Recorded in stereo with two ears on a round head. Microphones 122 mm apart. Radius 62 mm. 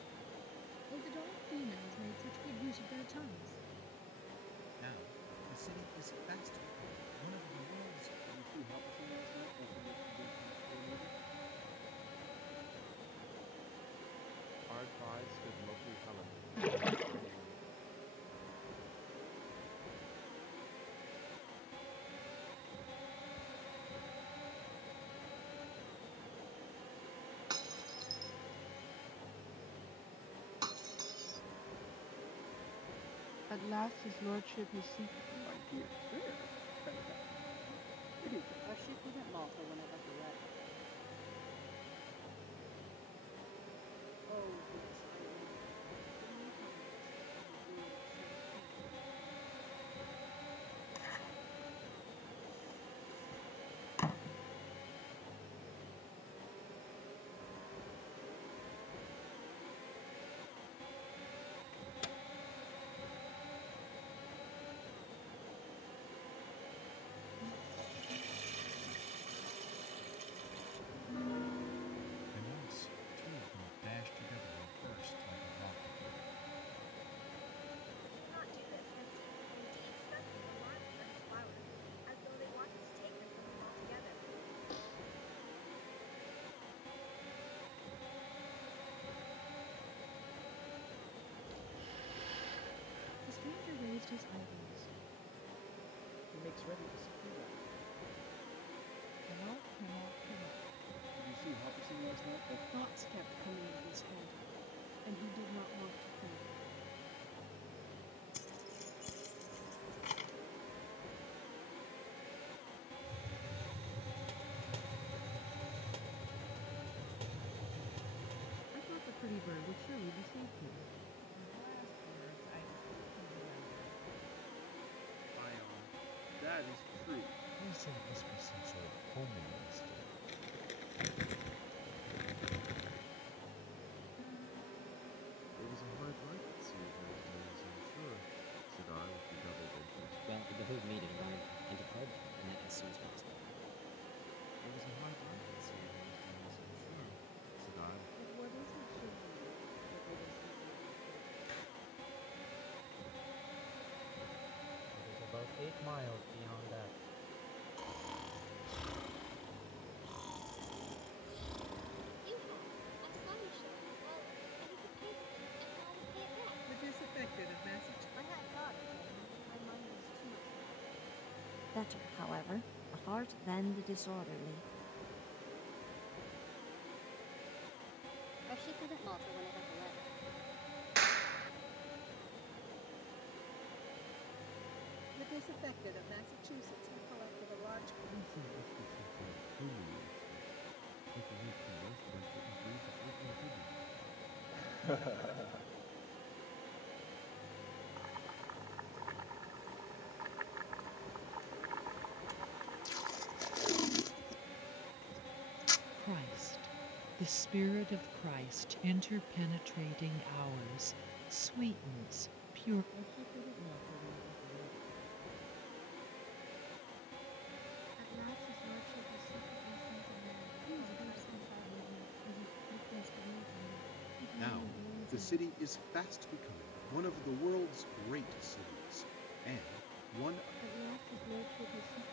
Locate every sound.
0.9 s a woman speaking: centre (ahead or behind)
4.8 s a man speaking: 70° right (ahead or behind)
8.3 s a man speaking: 65° right (ahead or behind)
14.7 s a man speaking: 20° right (ahead or behind)
16.6 s a splash: 10° left (ahead or behind)
23.4 s ticking: 55° left (ahead or behind)
27.5 s breaking glass: 30° right (ahead or behind)
33.5 s a woman speaking: 5° left (ahead or behind)
35.3 s a man speaking: 25° left (ahead or behind)
38.6 s a woman speaking: 20° right (ahead or behind)
44.3 s a woman speaking: 65° right (ahead or behind)
51.0 s a zipper: 15° left (ahead or behind)
61.7 s a microwave: 65° left (ahead or behind)
67.4 s a toilet flushing: 50° right (ahead or behind)
70.9 s a piano: 30° left (ahead or behind)
72.3 s a man speaking: 65° left (ahead or behind)
78.0 s a woman speaking: 80° left
84.7 s a snare drum: 55° left (ahead or behind)
91.5 s breathing: 50° right (ahead or behind)
93.3 s a woman speaking: 75° right (ahead or behind)
96.3 s a man speaking: 10° left (ahead or behind)
99.2 s a woman speaking: 40° left (ahead or behind)
101.2 s a man speaking: 60° right (ahead or behind)
102.7 s a woman speaking: 45° right (ahead or behind)
108.3 s keys jangling: 50° left (ahead or behind)
113.0 s a hiss: 45° right (ahead or behind)
118.7 s a woman speaking: 65° left (ahead or behind)
121.3 s a woman speaking: 65° left (ahead or behind)
125.3 s a man speaking: 75° right (ahead or behind)
127.6 s a man speaking: 50° left (ahead or behind)
130.3 s crumpling: 50° left (ahead or behind)
134.2 s a piano: 75° left (ahead or behind)
135.6 s a man speaking: 30° left (ahead or behind)
140.3 s a man speaking: 45° right (ahead or behind)
144.6 s a man speaking: 75° left (ahead or behind)
148.2 s a woman speaking: 50° left (ahead or behind)
151.4 s a hiss: 35° left (ahead or behind)
155.0 s a man speaking: 10° right (ahead or behind)
157.8 s snoring: 5° left (ahead or behind)
162.2 s a woman speaking: 40° right (ahead or behind)
166.7 s a woman speaking: 75° left (ahead or behind)
168.2 s a woman speaking: 20° left (ahead or behind)
171.7 s a woman speaking: 15° left (ahead or behind)
178.5 s a woman speaking: centre (ahead or behind)
180.9 s a clap: 80° right
185.2 s a woman speaking: 30° right (ahead or behind)
188.1 s a man speaking: 80° right
194.5 s laughter: 25° left (ahead or behind)
198.0 s boiling: 25° right (ahead or behind)
202.8 s tape being pulled: 25° left (ahead or behind)
206.0 s a woman speaking: 50° right (ahead or behind)
212.9 s a woman speaking: 35° right (ahead or behind)
218.0 s a woman speaking: 75° right (ahead or behind)
220.7 s a woman speaking: 85° left
224.4 s a man speaking: 80° left
230.6 s a woman speaking: 55° right (ahead or behind)